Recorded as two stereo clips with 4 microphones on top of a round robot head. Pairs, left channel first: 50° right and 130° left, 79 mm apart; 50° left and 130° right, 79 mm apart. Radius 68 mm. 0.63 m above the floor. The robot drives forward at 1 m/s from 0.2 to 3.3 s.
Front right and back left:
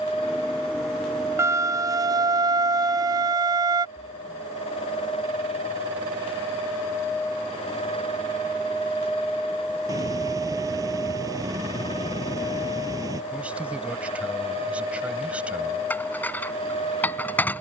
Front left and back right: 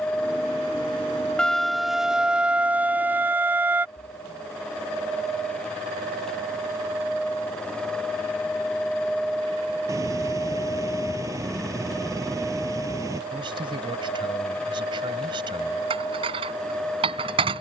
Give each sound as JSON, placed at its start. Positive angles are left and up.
{"t": 1.4, "sound": "a flute", "azimuth_deg": 120}
{"t": 4.0, "sound": "a splash", "azimuth_deg": 45}
{"t": 9.9, "sound": "a hiss", "azimuth_deg": 180}
{"t": 13.3, "sound": "a man speaking", "azimuth_deg": -155}
{"t": 15.9, "sound": "dishes clattering", "azimuth_deg": -120}